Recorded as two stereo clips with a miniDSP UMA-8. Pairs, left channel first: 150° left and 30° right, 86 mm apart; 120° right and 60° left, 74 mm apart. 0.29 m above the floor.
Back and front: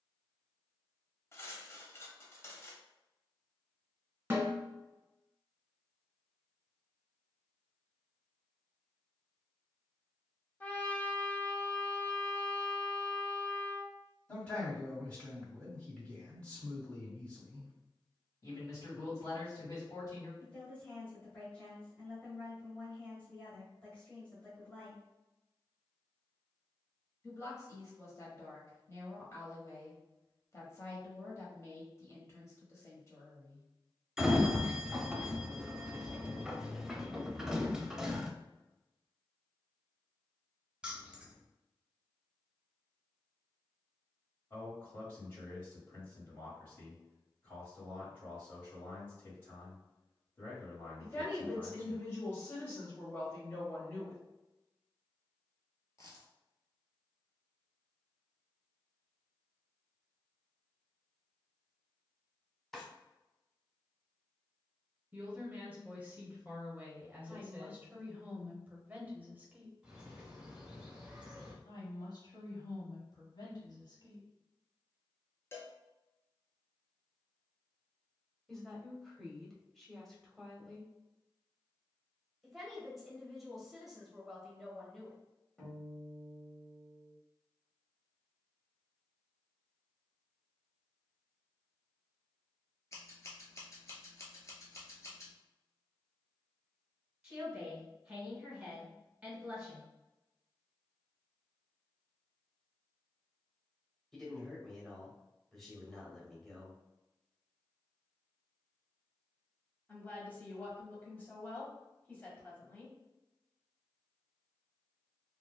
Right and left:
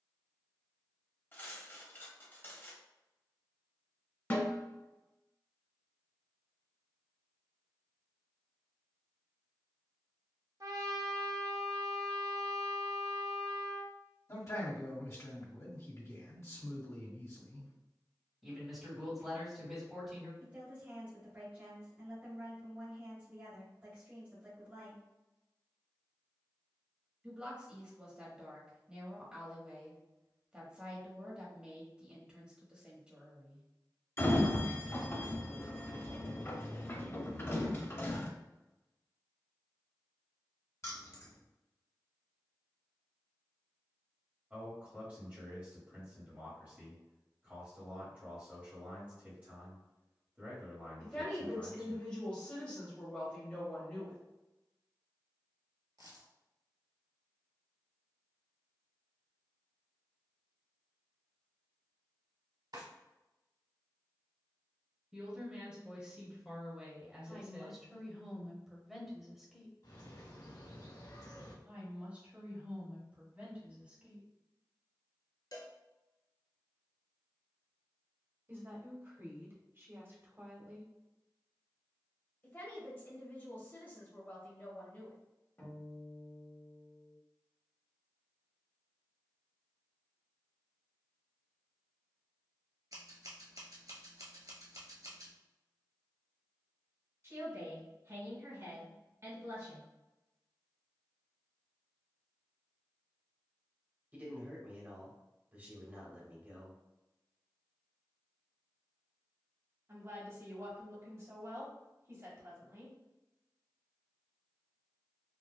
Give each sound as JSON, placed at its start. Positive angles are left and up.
{"t": 1.3, "sound": "cutlery clinking", "azimuth_deg": -170, "distance_m": 0.7}
{"t": 4.3, "sound": "a snare drum", "azimuth_deg": -75, "distance_m": 1.2}
{"t": 10.6, "sound": "a trumpet", "azimuth_deg": 85, "distance_m": 0.5}
{"t": 14.3, "sound": "a man speaking", "azimuth_deg": -140, "distance_m": 1.9}
{"t": 18.4, "sound": "a man speaking", "azimuth_deg": 145, "distance_m": 1.9}
{"t": 20.4, "sound": "a woman speaking", "azimuth_deg": 95, "distance_m": 1.0}
{"t": 27.2, "sound": "a woman speaking", "azimuth_deg": 130, "distance_m": 1.1}
{"t": 34.2, "sound": "a sliding door", "azimuth_deg": -105, "distance_m": 0.5}
{"t": 40.8, "sound": "keys jangling", "azimuth_deg": -100, "distance_m": 0.9}
{"t": 44.5, "sound": "a man speaking", "azimuth_deg": 110, "distance_m": 1.6}
{"t": 51.0, "sound": "a woman speaking", "azimuth_deg": -175, "distance_m": 1.0}
{"t": 56.0, "sound": "a dropped coin", "azimuth_deg": 100, "distance_m": 1.0}
{"t": 62.7, "sound": "a drawer", "azimuth_deg": 65, "distance_m": 1.1}
{"t": 65.1, "sound": "a woman speaking", "azimuth_deg": 0, "distance_m": 1.3}
{"t": 67.3, "sound": "a woman speaking", "azimuth_deg": -15, "distance_m": 0.9}
{"t": 69.8, "sound": "a bird", "azimuth_deg": -110, "distance_m": 1.0}
{"t": 71.7, "sound": "a woman speaking", "azimuth_deg": 130, "distance_m": 1.6}
{"t": 75.5, "sound": "a cowbell", "azimuth_deg": -150, "distance_m": 0.8}
{"t": 78.5, "sound": "a woman speaking", "azimuth_deg": 70, "distance_m": 1.0}
{"t": 82.4, "sound": "a woman speaking", "azimuth_deg": -115, "distance_m": 1.3}
{"t": 85.6, "sound": "a guitar", "azimuth_deg": -140, "distance_m": 1.5}
{"t": 92.9, "sound": "scissors", "azimuth_deg": 95, "distance_m": 1.0}
{"t": 97.2, "sound": "a woman speaking", "azimuth_deg": 45, "distance_m": 1.7}
{"t": 104.1, "sound": "a man speaking", "azimuth_deg": 70, "distance_m": 1.0}
{"t": 109.9, "sound": "a woman speaking", "azimuth_deg": 90, "distance_m": 1.2}